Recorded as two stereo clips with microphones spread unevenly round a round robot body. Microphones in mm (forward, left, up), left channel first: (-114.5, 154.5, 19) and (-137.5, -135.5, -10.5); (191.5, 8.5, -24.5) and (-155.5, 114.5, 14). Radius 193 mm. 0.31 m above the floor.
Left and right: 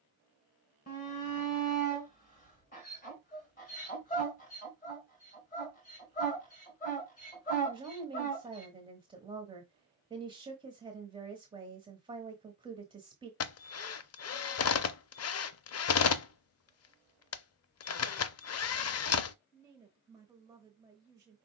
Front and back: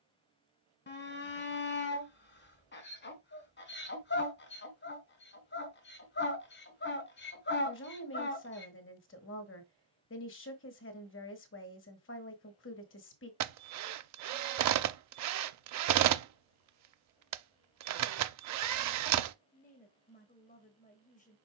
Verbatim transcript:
Jean remained silent an instant longer. Then he shook his head in various ways, and finally concluded to speak. Name it, my beloved, my Eugène.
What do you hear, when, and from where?
0.9 s a shout: 20° left, 1.5 m
7.7 s a woman speaking: 35° right, 1.0 m
13.4 s a drill: 120° left, 0.6 m
19.5 s a woman speaking: 40° right, 1.0 m